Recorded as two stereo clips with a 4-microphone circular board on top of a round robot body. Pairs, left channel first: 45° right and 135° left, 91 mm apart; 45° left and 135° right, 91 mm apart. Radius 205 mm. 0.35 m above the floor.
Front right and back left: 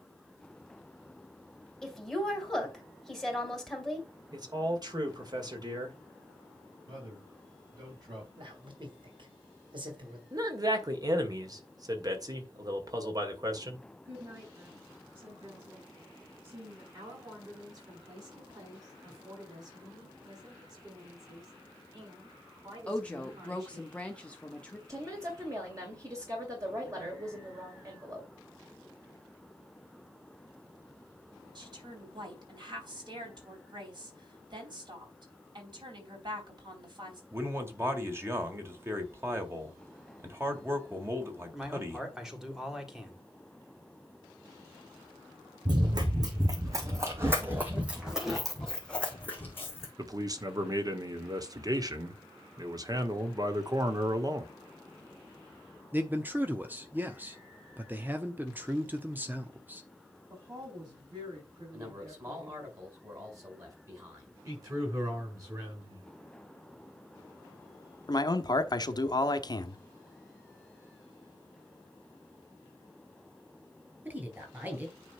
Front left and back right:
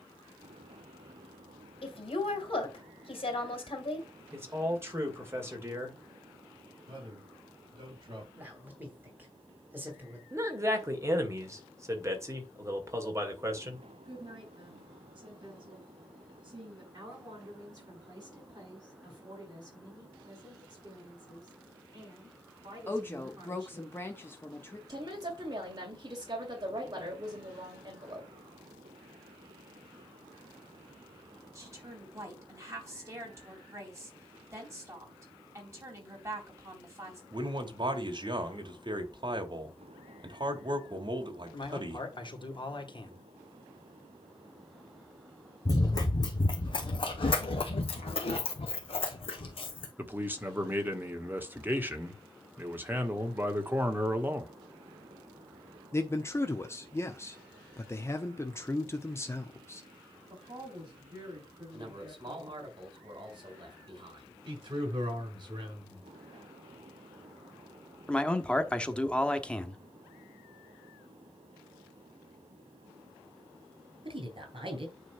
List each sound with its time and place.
1.8 s a woman speaking: 40° left, 3 m
4.3 s a man speaking: 165° left, 2.5 m
6.8 s a man speaking: 175° left, 3 m
8.4 s a man speaking: 160° left, 3 m
10.3 s a man speaking: 175° left, 2 m
14.1 s a woman speaking: 170° right, 5.5 m
16.9 s a woman speaking: straight behind, 6 m
22.9 s a woman speaking: 15° left, 1.4 m
24.9 s a woman speaking: 175° right, 2.5 m
31.6 s a woman speaking: 170° left, 3.5 m
37.3 s a man speaking: 165° right, 1.8 m
41.5 s a man speaking: 50° left, 2.5 m
45.6 s running footsteps: 95° left, 1.8 m; by 49.9 s 20° left, 1.7 m
50.0 s a man speaking: 165° left, 1.6 m
55.9 s a man speaking: 80° left, 1.2 m
60.3 s a woman speaking: straight behind, 4 m
61.7 s a man speaking: 170° right, 4.5 m
64.5 s a man speaking: 175° right, 5 m
68.1 s a man speaking: 30° right, 1.3 m
74.0 s a man speaking: 160° right, 4 m